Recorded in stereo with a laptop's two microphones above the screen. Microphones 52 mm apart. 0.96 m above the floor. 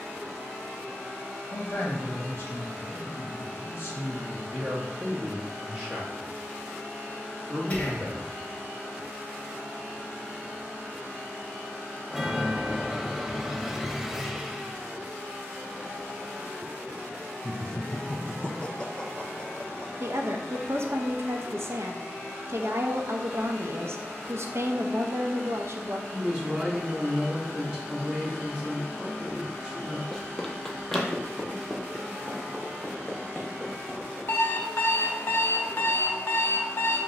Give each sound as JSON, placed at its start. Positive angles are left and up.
{"t": 1.5, "sound": "a man speaking", "side_deg": 50, "distance_m": 1.2}
{"t": 4.5, "sound": "a man speaking", "side_deg": -20, "distance_m": 1.7}
{"t": 7.7, "sound": "whispering", "side_deg": 20, "distance_m": 1.1}
{"t": 12.1, "sound": "a chime", "side_deg": -5, "distance_m": 0.8}
{"t": 17.4, "sound": "laughter", "side_deg": 20, "distance_m": 0.6}
{"t": 20.0, "sound": "a woman speaking", "side_deg": -60, "distance_m": 0.6}
{"t": 26.1, "sound": "a woman speaking", "side_deg": -15, "distance_m": 1.8}
{"t": 30.1, "sound": "running footsteps", "side_deg": 15, "distance_m": 1.0}
{"t": 34.3, "sound": "an alarm clock", "side_deg": 45, "distance_m": 0.5}